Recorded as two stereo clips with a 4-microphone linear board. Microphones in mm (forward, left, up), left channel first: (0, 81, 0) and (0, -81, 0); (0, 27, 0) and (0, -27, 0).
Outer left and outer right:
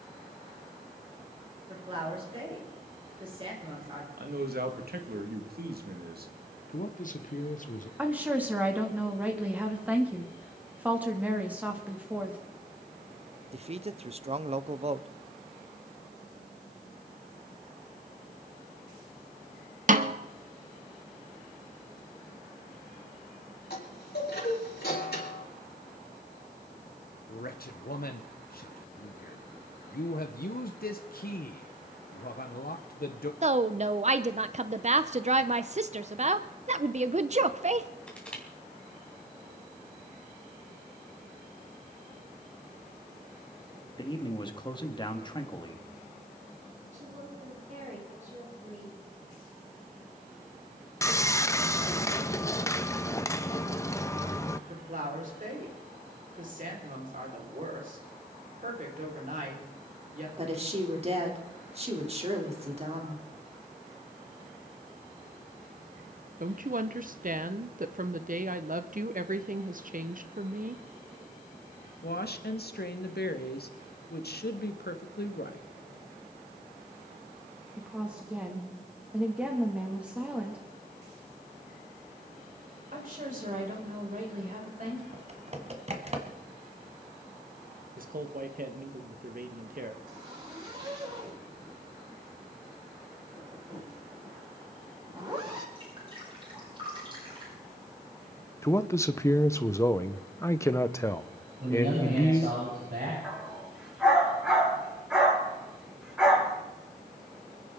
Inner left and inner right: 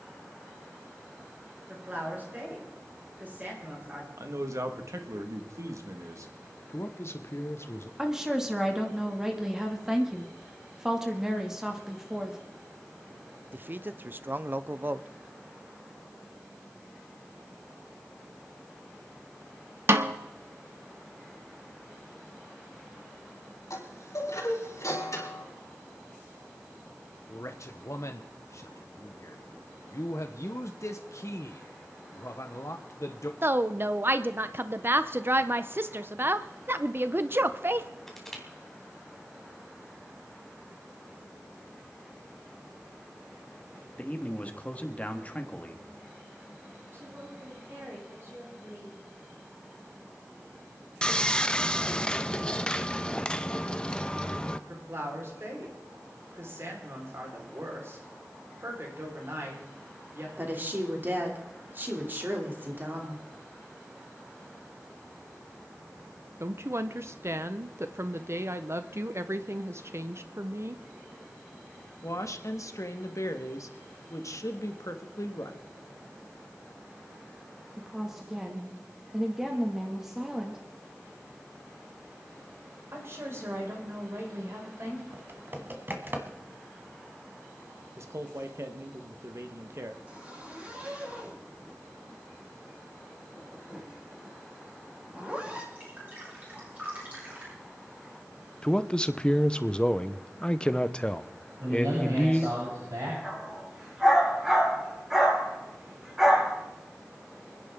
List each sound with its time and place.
1.7 s a woman speaking: 35° right (ahead or behind), 5.5 m
4.2 s a man speaking: 70° right (ahead or behind), 1.8 m
6.7 s a man speaking: 55° left (ahead or behind), 1.3 m
8.0 s a woman speaking: 10° right (ahead or behind), 2 m
13.5 s a man speaking: 40° right (ahead or behind), 0.6 m
19.9 s a snare drum: 50° right (ahead or behind), 1.1 m
23.7 s a chime: 75° left (ahead or behind), 4 m
27.3 s a man speaking: 65° left (ahead or behind), 0.9 m
33.4 s a woman speaking: 45° right (ahead or behind), 0.5 m
38.1 s crushing: 5° left (ahead or behind), 3 m
44.0 s a man speaking: 25° left (ahead or behind), 1.6 m
46.9 s a woman speaking: 50° right (ahead or behind), 8.5 m
51.0 s sawing: 20° left (ahead or behind), 0.6 m
54.7 s a woman speaking: 55° right (ahead or behind), 4.5 m
60.4 s a woman speaking: 40° right (ahead or behind), 3 m
66.4 s a woman speaking: 55° right (ahead or behind), 1.0 m
72.0 s a woman speaking: 80° left, 1.5 m
77.8 s a woman speaking: 5° right (ahead or behind), 2 m
82.9 s a woman speaking: 55° right (ahead or behind), 5.5 m
85.1 s typing on a keyboard: 40° right (ahead or behind), 1.7 m
88.0 s a man speaking: 60° right (ahead or behind), 1.2 m
90.1 s a zipper: 30° right (ahead or behind), 7 m
95.8 s dripping: 30° right (ahead or behind), 9.5 m
98.6 s a man speaking: 15° left (ahead or behind), 0.8 m
101.6 s a man speaking: 60° right (ahead or behind), 9 m
103.2 s a dog barking: 5° right (ahead or behind), 6 m